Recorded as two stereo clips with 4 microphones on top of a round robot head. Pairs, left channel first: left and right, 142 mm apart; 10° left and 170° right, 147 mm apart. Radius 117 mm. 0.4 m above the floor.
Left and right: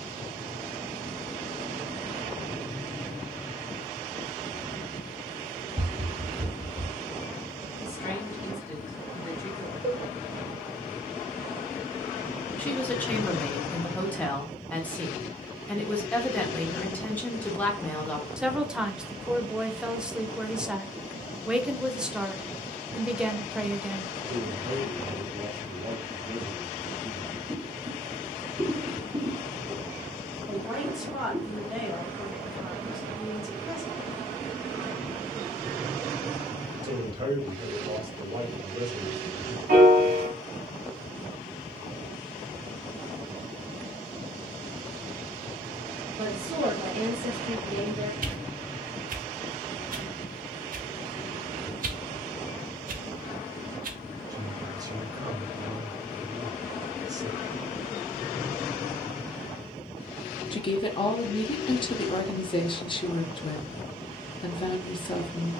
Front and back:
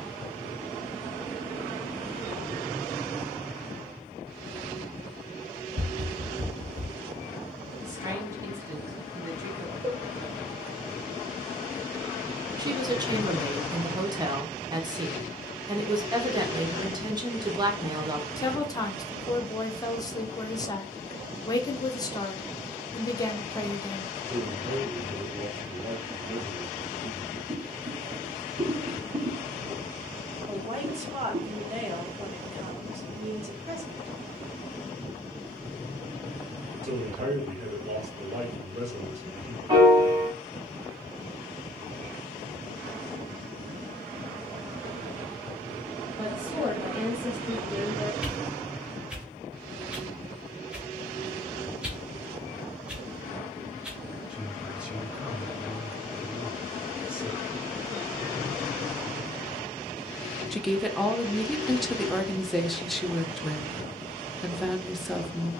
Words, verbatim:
She was a chambermaid in the hotel at sea, and it was evidently her intention to blackmail Doctor Several times the poor boy fell asleep where he sat, wakened with a start, and began to pray again. A white spot in the nail, according to Congress, means a present. So entirely because it lost the light and resolution. But sword, my ancestors named it. She gave it all immediately to the organization she worked with and found herself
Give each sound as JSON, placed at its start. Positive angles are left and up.
{"t": 5.8, "sound": "tapping", "azimuth_deg": -145, "distance_m": 2.0}
{"t": 7.8, "sound": "a woman speaking", "azimuth_deg": 125, "distance_m": 2.0}
{"t": 9.8, "sound": "a cowbell", "azimuth_deg": -150, "distance_m": 1.7}
{"t": 12.6, "sound": "a woman speaking", "azimuth_deg": 160, "distance_m": 1.1}
{"t": 18.4, "sound": "a woman speaking", "azimuth_deg": -10, "distance_m": 0.9}
{"t": 24.3, "sound": "a man speaking", "azimuth_deg": -110, "distance_m": 1.0}
{"t": 27.5, "sound": "boiling", "azimuth_deg": -135, "distance_m": 2.5}
{"t": 30.5, "sound": "a woman speaking", "azimuth_deg": 180, "distance_m": 1.7}
{"t": 36.8, "sound": "a man speaking", "azimuth_deg": -145, "distance_m": 2.0}
{"t": 39.7, "sound": "a piano", "azimuth_deg": -110, "distance_m": 1.4}
{"t": 46.2, "sound": "a woman speaking", "azimuth_deg": -90, "distance_m": 1.0}
{"t": 48.2, "sound": "a whoosh", "azimuth_deg": -90, "distance_m": 0.7}
{"t": 54.3, "sound": "a man speaking", "azimuth_deg": -100, "distance_m": 1.5}
{"t": 60.5, "sound": "a woman speaking", "azimuth_deg": 95, "distance_m": 0.9}